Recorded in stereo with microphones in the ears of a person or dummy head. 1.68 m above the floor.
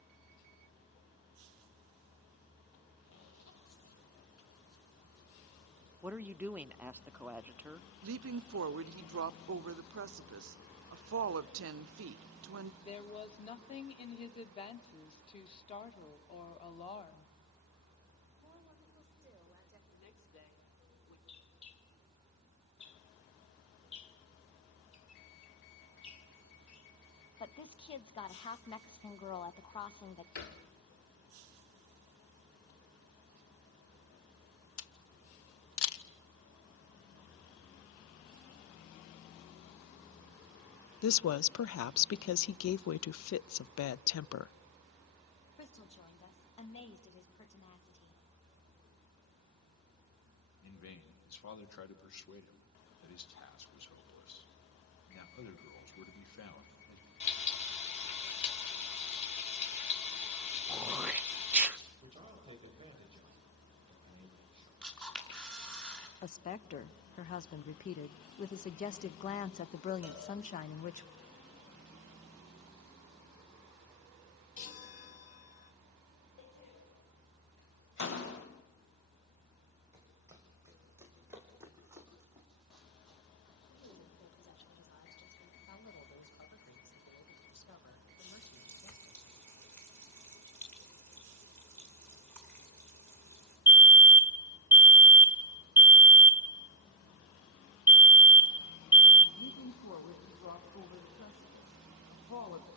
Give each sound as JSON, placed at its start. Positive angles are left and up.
{"t": 3.0, "sound": "footsteps", "side_deg": 80, "distance_m": 8.5}
{"t": 6.0, "sound": "a woman speaking", "side_deg": -5, "distance_m": 0.5}
{"t": 8.0, "sound": "a woman speaking", "side_deg": -70, "distance_m": 0.5}
{"t": 12.8, "sound": "a woman speaking", "side_deg": 35, "distance_m": 1.7}
{"t": 18.4, "sound": "a woman speaking", "side_deg": -20, "distance_m": 4.0}
{"t": 19.9, "sound": "a woman speaking", "side_deg": 75, "distance_m": 5.0}
{"t": 21.3, "sound": "a squeak", "side_deg": 40, "distance_m": 2.5}
{"t": 27.4, "sound": "a woman speaking", "side_deg": 25, "distance_m": 1.0}
{"t": 30.4, "sound": "a thud", "side_deg": 50, "distance_m": 1.7}
{"t": 34.8, "sound": "a camera shutter", "side_deg": 80, "distance_m": 1.1}
{"t": 41.0, "sound": "a woman speaking", "side_deg": 85, "distance_m": 0.5}
{"t": 45.6, "sound": "a woman speaking", "side_deg": 30, "distance_m": 3.0}
{"t": 50.6, "sound": "a man speaking", "side_deg": 75, "distance_m": 2.5}
{"t": 57.2, "sound": "frying", "side_deg": 40, "distance_m": 4.5}
{"t": 60.7, "sound": "throat clearing", "side_deg": -5, "distance_m": 0.5}
{"t": 62.0, "sound": "a man speaking", "side_deg": -30, "distance_m": 6.5}
{"t": 64.8, "sound": "a camera shutter", "side_deg": 0, "distance_m": 5.0}
{"t": 66.2, "sound": "a woman speaking", "side_deg": 35, "distance_m": 0.8}
{"t": 70.0, "sound": "a cowbell", "side_deg": -15, "distance_m": 9.0}
{"t": 74.6, "sound": "a chime", "side_deg": 45, "distance_m": 1.4}
{"t": 76.4, "sound": "a door slam", "side_deg": 55, "distance_m": 7.0}
{"t": 79.9, "sound": "running footsteps", "side_deg": -20, "distance_m": 4.5}
{"t": 83.7, "sound": "a woman speaking", "side_deg": 70, "distance_m": 7.5}
{"t": 85.7, "sound": "a man speaking", "side_deg": 65, "distance_m": 3.0}
{"t": 88.2, "sound": "a running tap", "side_deg": 5, "distance_m": 4.0}
{"t": 93.7, "sound": "a fire alarm", "side_deg": -15, "distance_m": 0.8}
{"t": 99.3, "sound": "a woman speaking", "side_deg": 80, "distance_m": 2.5}